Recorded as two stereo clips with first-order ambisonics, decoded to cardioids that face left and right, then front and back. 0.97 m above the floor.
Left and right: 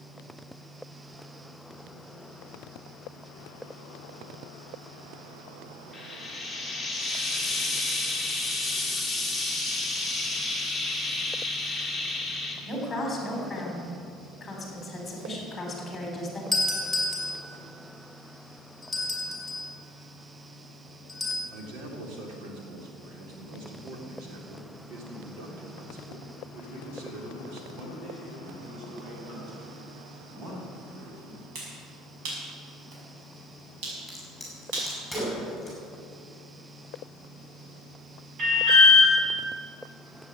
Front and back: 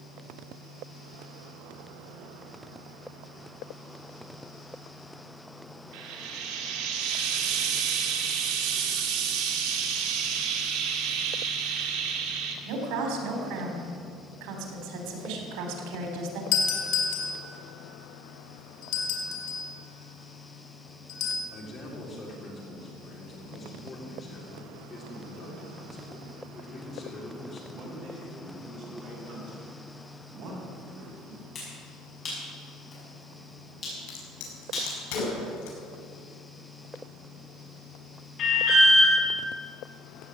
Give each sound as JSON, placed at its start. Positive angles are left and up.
{"t": 5.9, "sound": "frying", "azimuth_deg": 180, "distance_m": 2.5}
{"t": 12.7, "sound": "a woman speaking", "azimuth_deg": 170, "distance_m": 3.5}
{"t": 16.5, "sound": "a doorbell", "azimuth_deg": 0, "distance_m": 3.0}
{"t": 21.5, "sound": "a man speaking", "azimuth_deg": -65, "distance_m": 3.5}
{"t": 27.7, "sound": "a man speaking", "azimuth_deg": -140, "distance_m": 5.5}
{"t": 31.6, "sound": "a finger snap", "azimuth_deg": -60, "distance_m": 6.0}
{"t": 34.1, "sound": "a crack", "azimuth_deg": 0, "distance_m": 5.5}
{"t": 38.4, "sound": "an alarm", "azimuth_deg": -50, "distance_m": 5.5}